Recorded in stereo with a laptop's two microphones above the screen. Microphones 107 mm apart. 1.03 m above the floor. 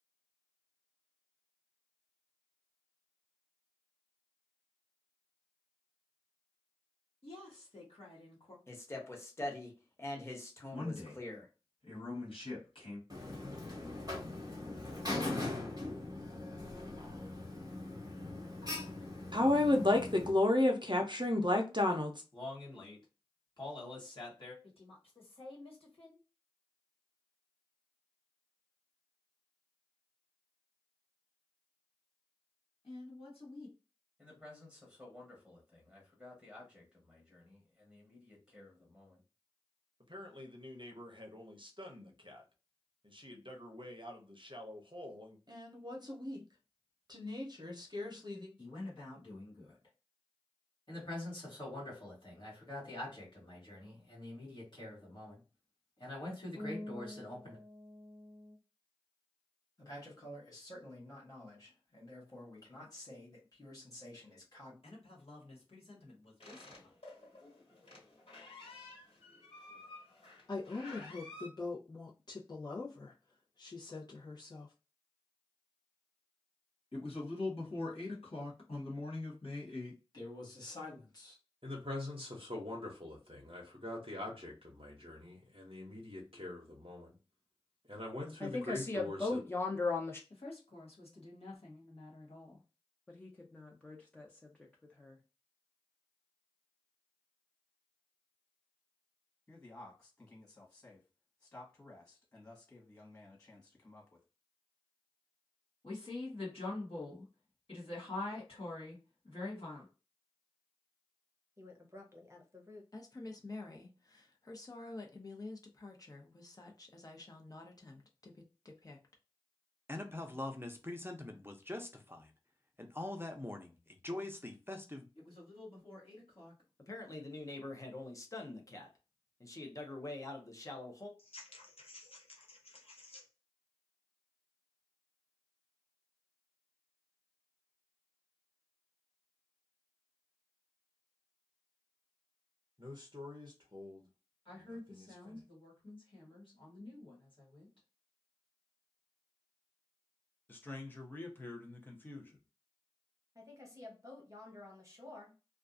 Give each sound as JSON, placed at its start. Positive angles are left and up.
{"t": 7.2, "sound": "a woman speaking", "side_deg": 80, "distance_m": 1.1}
{"t": 8.7, "sound": "a man speaking", "side_deg": 25, "distance_m": 1.0}
{"t": 10.7, "sound": "a man speaking", "side_deg": 60, "distance_m": 1.8}
{"t": 13.1, "sound": "a buzzer", "side_deg": -40, "distance_m": 1.0}
{"t": 19.3, "sound": "a woman speaking", "side_deg": -50, "distance_m": 0.6}
{"t": 22.3, "sound": "a man speaking", "side_deg": 50, "distance_m": 1.2}
{"t": 24.6, "sound": "a woman speaking", "side_deg": 65, "distance_m": 1.5}
{"t": 32.8, "sound": "a woman speaking", "side_deg": 60, "distance_m": 1.7}
{"t": 34.2, "sound": "a man speaking", "side_deg": -5, "distance_m": 1.1}
{"t": 40.0, "sound": "a man speaking", "side_deg": -55, "distance_m": 0.6}
{"t": 45.5, "sound": "a woman speaking", "side_deg": -45, "distance_m": 0.8}
{"t": 48.6, "sound": "a man speaking", "side_deg": 60, "distance_m": 1.7}
{"t": 50.9, "sound": "a man speaking", "side_deg": 50, "distance_m": 1.6}
{"t": 56.6, "sound": "a guitar", "side_deg": 60, "distance_m": 1.6}
{"t": 59.8, "sound": "a man speaking", "side_deg": 40, "distance_m": 1.2}
{"t": 64.8, "sound": "a man speaking", "side_deg": 80, "distance_m": 1.3}
{"t": 66.4, "sound": "a squeak", "side_deg": 70, "distance_m": 1.4}
{"t": 70.5, "sound": "a woman speaking", "side_deg": 45, "distance_m": 0.7}
{"t": 76.9, "sound": "a man speaking", "side_deg": 70, "distance_m": 1.3}
{"t": 80.1, "sound": "a man speaking", "side_deg": 40, "distance_m": 1.4}
{"t": 81.6, "sound": "a man speaking", "side_deg": -70, "distance_m": 0.6}
{"t": 88.4, "sound": "a woman speaking", "side_deg": 25, "distance_m": 0.6}
{"t": 90.3, "sound": "a woman speaking", "side_deg": 75, "distance_m": 1.3}
{"t": 93.1, "sound": "a woman speaking", "side_deg": 10, "distance_m": 0.5}
{"t": 99.5, "sound": "a man speaking", "side_deg": 25, "distance_m": 1.5}
{"t": 105.8, "sound": "a woman speaking", "side_deg": 65, "distance_m": 1.7}
{"t": 111.6, "sound": "a woman speaking", "side_deg": -25, "distance_m": 0.6}
{"t": 112.9, "sound": "a woman speaking", "side_deg": 35, "distance_m": 0.7}
{"t": 119.9, "sound": "a man speaking", "side_deg": -20, "distance_m": 0.6}
{"t": 125.2, "sound": "a man speaking", "side_deg": 50, "distance_m": 1.5}
{"t": 126.8, "sound": "a man speaking", "side_deg": 35, "distance_m": 0.6}
{"t": 131.2, "sound": "scissors", "side_deg": 75, "distance_m": 0.7}
{"t": 142.8, "sound": "a man speaking", "side_deg": -40, "distance_m": 0.5}
{"t": 144.4, "sound": "a woman speaking", "side_deg": 55, "distance_m": 1.6}
{"t": 150.5, "sound": "a man speaking", "side_deg": 20, "distance_m": 0.6}
{"t": 153.3, "sound": "a woman speaking", "side_deg": -30, "distance_m": 0.9}